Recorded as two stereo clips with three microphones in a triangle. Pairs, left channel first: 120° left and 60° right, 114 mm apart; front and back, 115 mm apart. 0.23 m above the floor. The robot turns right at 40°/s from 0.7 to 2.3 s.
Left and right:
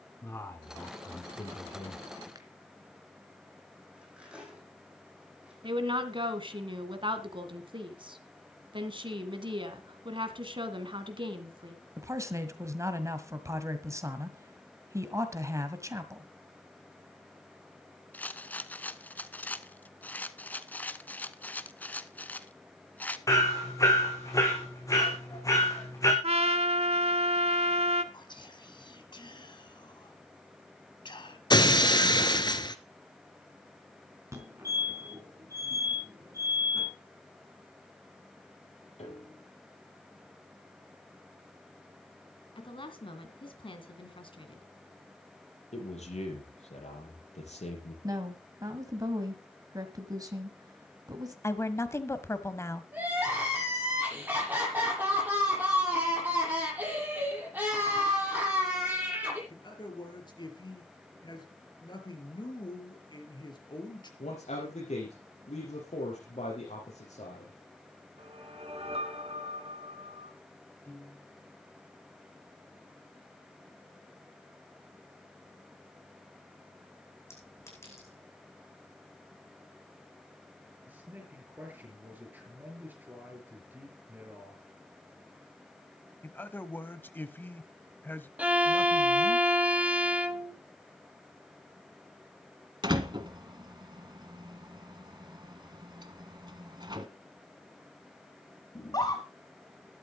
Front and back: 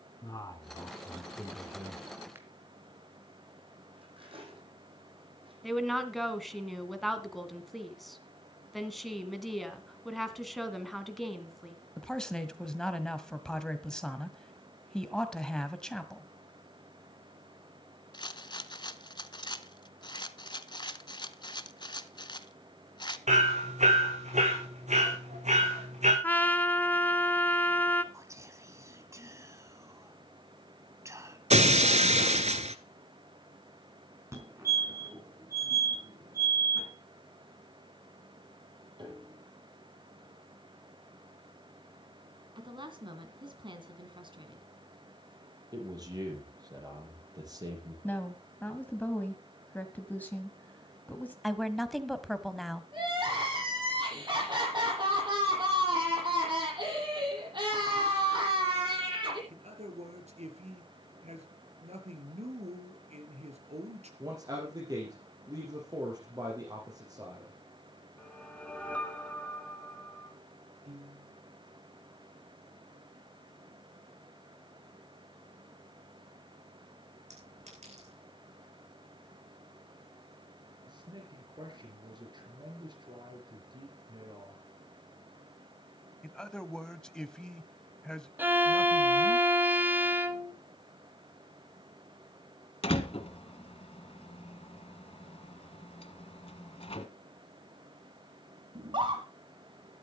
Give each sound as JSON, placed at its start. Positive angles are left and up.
{"t": 0.2, "sound": "a man speaking", "azimuth_deg": 55, "distance_m": 2.5}
{"t": 2.4, "sound": "a finger snap", "azimuth_deg": -110, "distance_m": 2.0}
{"t": 4.0, "sound": "cutlery clinking", "azimuth_deg": -140, "distance_m": 5.5}
{"t": 5.6, "sound": "a woman speaking", "azimuth_deg": -90, "distance_m": 2.0}
{"t": 12.0, "sound": "a man speaking", "azimuth_deg": -80, "distance_m": 1.6}
{"t": 18.1, "sound": "a rattle", "azimuth_deg": 45, "distance_m": 0.8}
{"t": 23.3, "sound": "hammering", "azimuth_deg": 180, "distance_m": 4.5}
{"t": 26.2, "sound": "a trumpet", "azimuth_deg": -75, "distance_m": 0.9}
{"t": 28.1, "sound": "whispering", "azimuth_deg": 130, "distance_m": 1.9}
{"t": 31.5, "sound": "breaking glass", "azimuth_deg": 170, "distance_m": 0.9}
{"t": 34.3, "sound": "a fire alarm", "azimuth_deg": -120, "distance_m": 4.0}
{"t": 39.0, "sound": "a piano", "azimuth_deg": 135, "distance_m": 6.0}
{"t": 42.5, "sound": "a woman speaking", "azimuth_deg": 145, "distance_m": 2.5}
{"t": 45.7, "sound": "a man speaking", "azimuth_deg": 125, "distance_m": 7.5}
{"t": 48.0, "sound": "a woman speaking", "azimuth_deg": -65, "distance_m": 1.5}
{"t": 51.4, "sound": "a woman speaking", "azimuth_deg": 90, "distance_m": 1.2}
{"t": 52.9, "sound": "crying", "azimuth_deg": -135, "distance_m": 9.0}
{"t": 59.5, "sound": "a man speaking", "azimuth_deg": 170, "distance_m": 3.5}
{"t": 64.2, "sound": "a man speaking", "azimuth_deg": 125, "distance_m": 5.5}
{"t": 68.2, "sound": "a whoosh", "azimuth_deg": -75, "distance_m": 2.5}
{"t": 70.8, "sound": "a piano", "azimuth_deg": -160, "distance_m": 4.5}
{"t": 77.3, "sound": "a clink", "azimuth_deg": -175, "distance_m": 10.0}
{"t": 80.8, "sound": "a man speaking", "azimuth_deg": -135, "distance_m": 5.0}
{"t": 86.2, "sound": "a man speaking", "azimuth_deg": 75, "distance_m": 1.0}
{"t": 88.4, "sound": "a violin", "azimuth_deg": -125, "distance_m": 1.0}
{"t": 92.8, "sound": "a door slam", "azimuth_deg": -15, "distance_m": 1.5}
{"t": 98.8, "sound": "a scream", "azimuth_deg": 160, "distance_m": 1.8}